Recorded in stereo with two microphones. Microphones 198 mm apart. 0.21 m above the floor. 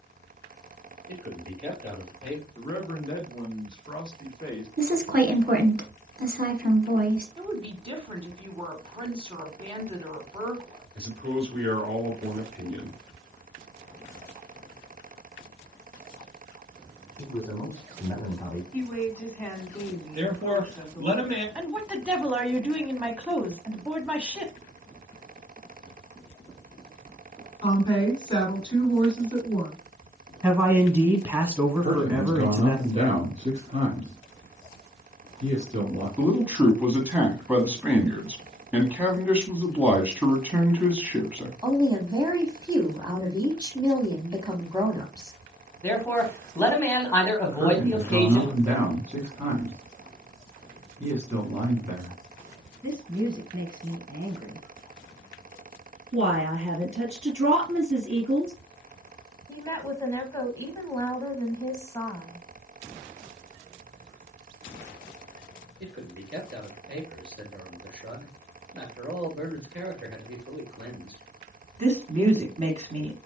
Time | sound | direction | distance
1.1 | a man speaking | 5° right (ahead or behind) | 4 m
2.5 | a man speaking | 20° left (ahead or behind) | 1.7 m
4.8 | a woman speaking | 45° right (ahead or behind) | 1.5 m
7.4 | a woman speaking | 25° right (ahead or behind) | 1.1 m
10.9 | a man speaking | 50° right (ahead or behind) | 3 m
17.2 | a man speaking | 10° left (ahead or behind) | 1.2 m
18.7 | a woman speaking | 10° left (ahead or behind) | 1.9 m
20.1 | a man speaking | 45° right (ahead or behind) | 3 m
21.6 | a woman speaking | 5° right (ahead or behind) | 1.1 m
27.6 | a woman speaking | 25° left (ahead or behind) | 2.5 m
30.4 | a man speaking | 10° right (ahead or behind) | 1.4 m
31.8 | a man speaking | 35° right (ahead or behind) | 2.5 m
36.2 | a man speaking | 10° right (ahead or behind) | 1.2 m
41.6 | a woman speaking | 20° right (ahead or behind) | 1.0 m
45.8 | a man speaking | 10° left (ahead or behind) | 1.3 m
47.5 | a man speaking | 10° right (ahead or behind) | 2.5 m
52.8 | a woman speaking | 20° right (ahead or behind) | 1.5 m
56.1 | a woman speaking | 65° right (ahead or behind) | 3 m
59.5 | a woman speaking | 15° left (ahead or behind) | 1.2 m
65.8 | a man speaking | 60° right (ahead or behind) | 3 m
71.8 | a woman speaking | 35° right (ahead or behind) | 1.8 m